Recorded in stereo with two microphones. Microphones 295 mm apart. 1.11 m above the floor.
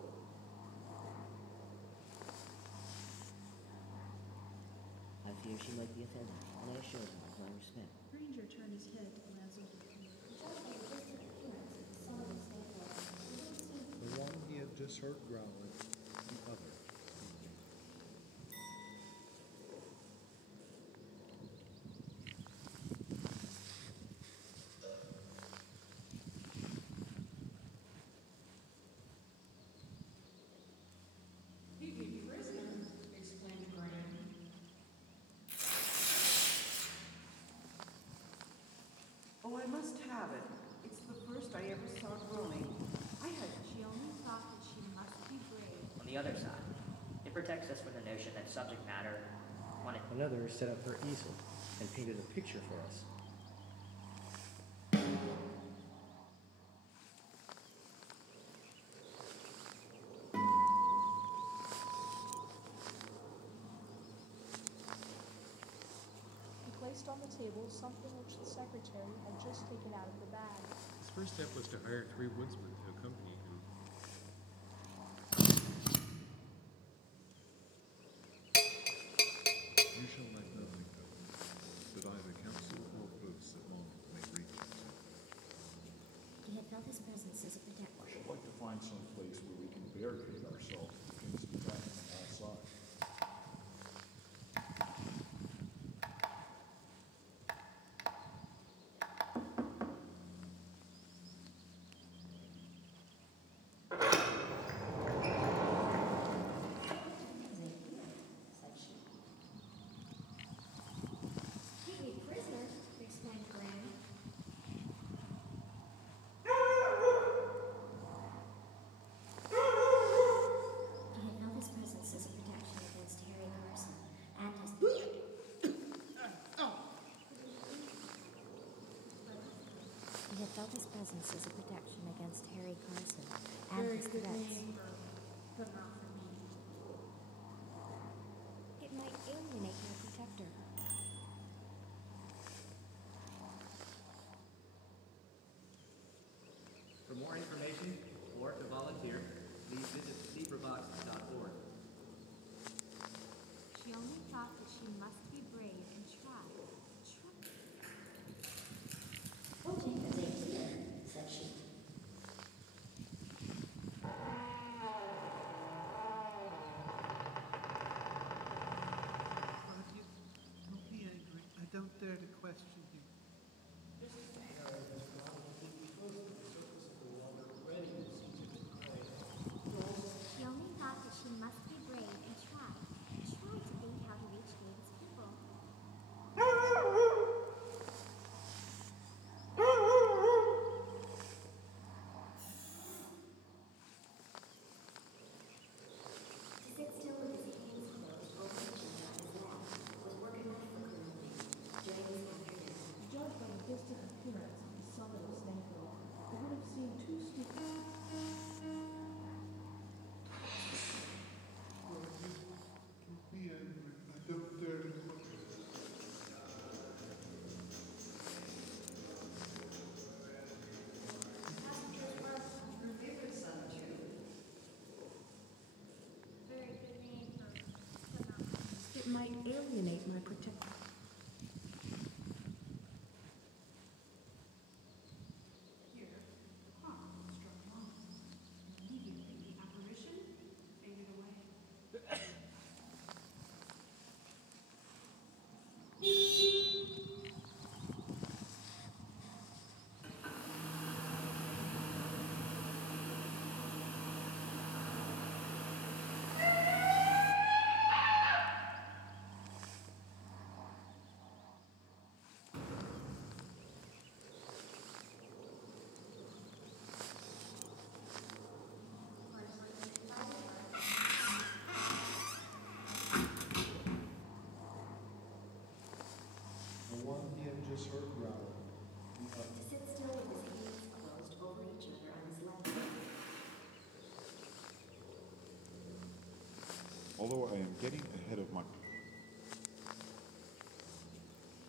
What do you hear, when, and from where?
5.2 s a man speaking: 25° left (ahead or behind), 0.7 m
8.1 s a woman speaking: 45° left (ahead or behind), 1.4 m
10.3 s a woman speaking: 25° left (ahead or behind), 5.5 m
14.0 s a man speaking: 40° left (ahead or behind), 0.5 m
18.5 s a clink: 75° right (ahead or behind), 8 m
24.8 s a cowbell: 45° right (ahead or behind), 6 m
31.8 s a woman speaking: 30° left (ahead or behind), 7 m
35.5 s tearing paper: 70° left (ahead or behind), 2.5 m
39.4 s a woman speaking: centre (ahead or behind), 2.5 m
43.6 s a woman speaking: 60° right (ahead or behind), 1.5 m
46.0 s a man speaking: 5° right (ahead or behind), 1.7 m
50.1 s a man speaking: 30° right (ahead or behind), 0.6 m
54.9 s a snare drum: 40° left (ahead or behind), 1.5 m
60.3 s a guitar: 5° right (ahead or behind), 3.5 m
66.7 s a woman speaking: 15° right (ahead or behind), 0.9 m
71.0 s a man speaking: 50° left (ahead or behind), 0.6 m
75.3 s a drill: 15° left (ahead or behind), 0.5 m
78.5 s a bell: 35° left (ahead or behind), 0.5 m
79.9 s a man speaking: 40° left (ahead or behind), 0.7 m
86.4 s a woman speaking: 40° right (ahead or behind), 0.9 m
88.0 s a man speaking: 10° left (ahead or behind), 1.6 m
93.0 s an alarm clock: 40° right (ahead or behind), 0.7 m
99.3 s knocking: 10° right (ahead or behind), 0.7 m
103.9 s a sliding door: 15° right (ahead or behind), 1.6 m
107.0 s a woman speaking: 15° left (ahead or behind), 3 m
111.9 s a woman speaking: 25° right (ahead or behind), 2 m
116.5 s a dog barking: 10° right (ahead or behind), 4 m
121.1 s a woman speaking: 45° right (ahead or behind), 2 m
124.8 s a shout: 45° right (ahead or behind), 0.7 m
127.3 s a woman speaking: 50° right (ahead or behind), 2.0 m
130.3 s a woman speaking: 5° left (ahead or behind), 0.5 m
133.8 s a woman speaking: 40° left (ahead or behind), 1.8 m
138.8 s a woman speaking: 25° right (ahead or behind), 0.8 m
140.8 s a bicycle bell: 45° right (ahead or behind), 3 m
147.1 s a man speaking: 60° left (ahead or behind), 1.0 m
153.7 s a woman speaking: 65° left (ahead or behind), 0.7 m
157.4 s a crack: 60° right (ahead or behind), 3.5 m
159.6 s a woman speaking: 20° right (ahead or behind), 5 m
164.0 s a squeak: 10° left (ahead or behind), 1.2 m
169.7 s a man speaking: 65° right (ahead or behind), 0.6 m
174.0 s a man speaking: 75° left (ahead or behind), 3.5 m
180.3 s a woman speaking: 60° left (ahead or behind), 1.2 m
186.4 s a dog barking: 15° right (ahead or behind), 1.1 m
192.4 s a zipper: 15° left (ahead or behind), 7.5 m
196.6 s a woman speaking: 80° right, 3.5 m
203.0 s a woman speaking: 40° left (ahead or behind), 1.4 m
207.6 s a piano: 25° left (ahead or behind), 5.5 m
210.2 s a sneeze: 70° right (ahead or behind), 1.8 m
211.9 s a man speaking: 25° left (ahead or behind), 2.5 m
215.2 s a guitar: 50° right (ahead or behind), 2 m
221.5 s a woman speaking: 55° right (ahead or behind), 3 m
222.8 s a woman speaking: 75° right (ahead or behind), 8.5 m
226.5 s a woman speaking: 60° left (ahead or behind), 2 m
228.9 s a woman speaking: 45° left (ahead or behind), 0.9 m
230.6 s crushing: 15° right (ahead or behind), 1.3 m
235.9 s a woman speaking: 75° right (ahead or behind), 3.5 m
241.9 s a sneeze: 10° right (ahead or behind), 0.5 m
246.0 s a car horn: 30° right (ahead or behind), 6.5 m
250.0 s a hair dryer: 5° left (ahead or behind), 2.0 m
256.3 s a scream: 15° right (ahead or behind), 4.5 m
262.5 s an explosion: 75° right (ahead or behind), 3 m
269.3 s a woman speaking: 85° right, 5 m
270.7 s a cupboard door: 75° left (ahead or behind), 0.7 m
276.9 s a man speaking: centre (ahead or behind), 6.5 m
279.6 s a woman speaking: 75° left (ahead or behind), 3 m
282.6 s a splash: 60° right (ahead or behind), 2.5 m
287.2 s a man speaking: 25° right (ahead or behind), 0.6 m
288.7 s a microwave: 45° left (ahead or behind), 3 m